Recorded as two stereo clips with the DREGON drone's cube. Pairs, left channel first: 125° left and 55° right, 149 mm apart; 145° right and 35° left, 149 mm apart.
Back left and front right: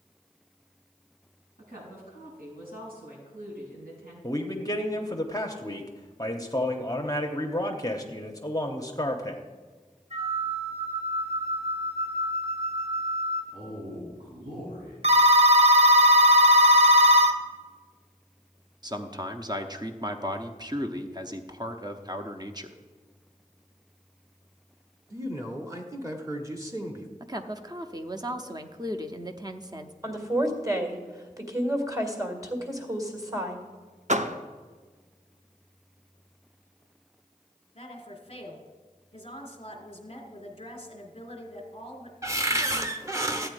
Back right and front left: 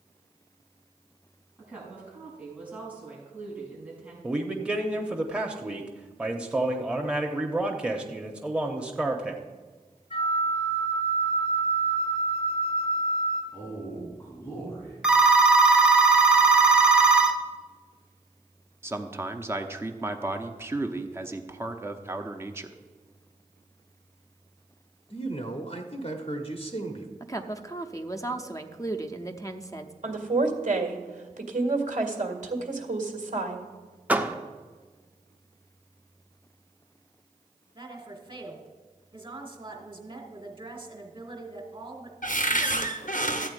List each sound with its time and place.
1.6 s a woman speaking: 45° right, 5.5 m
4.2 s a man speaking: 105° left, 0.9 m
10.1 s a flute: 95° right, 2 m
13.5 s a man speaking: 75° right, 4 m
15.0 s a phone ringing: 45° right, 0.8 m
18.8 s a man speaking: 25° right, 0.8 m
25.1 s a man speaking: 115° right, 1.1 m
27.2 s a woman speaking: 95° right, 0.7 m
30.0 s a woman speaking: 10° left, 2.0 m
34.1 s a door slam: 40° right, 0.7 m
37.8 s a woman speaking: 85° left, 1.6 m
42.2 s a cupboard door: 125° right, 0.8 m